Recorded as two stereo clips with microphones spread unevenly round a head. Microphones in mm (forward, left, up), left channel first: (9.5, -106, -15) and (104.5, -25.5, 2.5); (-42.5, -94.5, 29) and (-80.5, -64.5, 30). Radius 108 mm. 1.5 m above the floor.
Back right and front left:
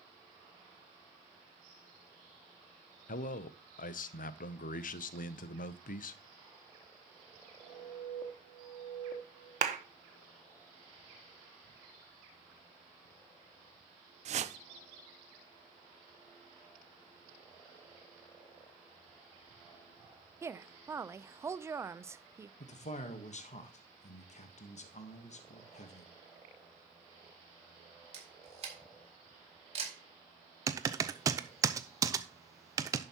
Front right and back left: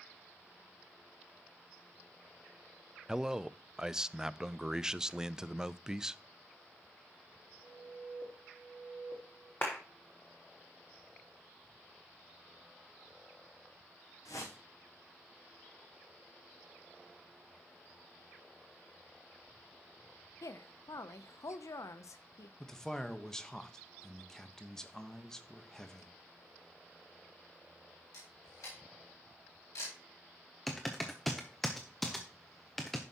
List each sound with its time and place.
3.1 s a man speaking: 140° right, 0.5 m
7.6 s an alarm: 25° right, 2.0 m
9.6 s a clap: 45° left, 1.0 m
14.2 s a whoosh: 20° left, 0.6 m
20.4 s a woman speaking: 35° right, 0.5 m
22.6 s a man speaking: 120° right, 1.1 m
28.1 s a camera shutter: 10° left, 2.5 m
30.7 s typing on a keyboard: 50° left, 0.5 m